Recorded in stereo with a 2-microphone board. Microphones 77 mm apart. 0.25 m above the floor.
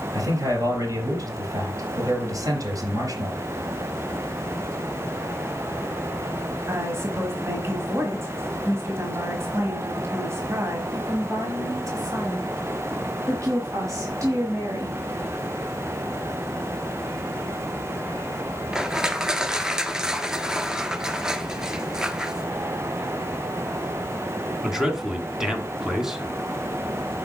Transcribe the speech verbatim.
I think I have already alluded to the fact that there were dissenters in Marshmallow. I suppose the bank can afford it, Mister Dunbar exclaimed in a tone of pride, and bind me to sign. Forgive us, dear Mary. A dreadfully damp place.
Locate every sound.
0.1 s a man speaking: 50° right (ahead or behind), 4 m
6.7 s a woman speaking: 35° right (ahead or behind), 1.6 m
10.9 s a woman speaking: 45° right (ahead or behind), 4 m
13.3 s a woman speaking: 45° right (ahead or behind), 2 m
18.7 s crushing: 10° right (ahead or behind), 0.9 m
24.6 s a man speaking: 5° right (ahead or behind), 1.9 m